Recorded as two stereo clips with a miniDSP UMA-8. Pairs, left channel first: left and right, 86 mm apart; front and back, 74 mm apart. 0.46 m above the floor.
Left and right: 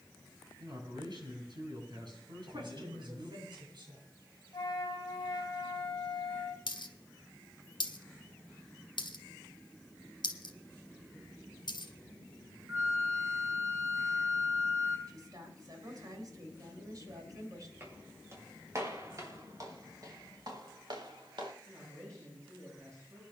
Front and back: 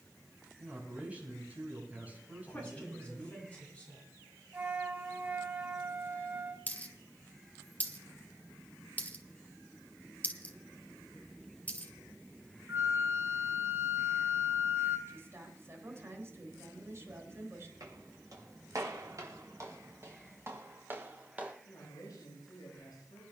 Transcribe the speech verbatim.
In operation, the material passed first. Question was offensive, sir. She stopped several times to examine the shrubs and bushes.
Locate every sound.
0.6 s a man speaking: 110° right, 8.5 m
2.3 s a woman speaking: 75° right, 8 m
4.5 s a flute: 120° left, 2 m
6.7 s a dropped coin: 70° left, 1.2 m
12.7 s a flute: 140° right, 1.5 m
15.1 s a woman speaking: 130° right, 4 m
17.8 s footsteps: 150° right, 6 m; by 21.5 s 110° right, 3.5 m
21.7 s a man speaking: 40° right, 8.5 m